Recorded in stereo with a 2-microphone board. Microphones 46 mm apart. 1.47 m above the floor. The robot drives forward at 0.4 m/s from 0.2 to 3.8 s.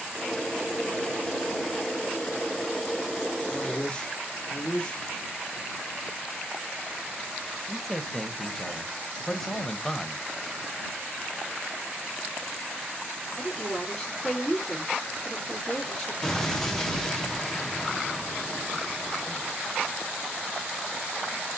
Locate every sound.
3.5 s a man speaking: 25° left (ahead or behind), 0.7 m; by 5.1 s 20° left (ahead or behind), 0.8 m
7.7 s a man speaking: 10° left (ahead or behind), 0.5 m
13.4 s a woman speaking: 15° left (ahead or behind), 2 m
16.2 s an explosion: 10° left (ahead or behind), 0.8 m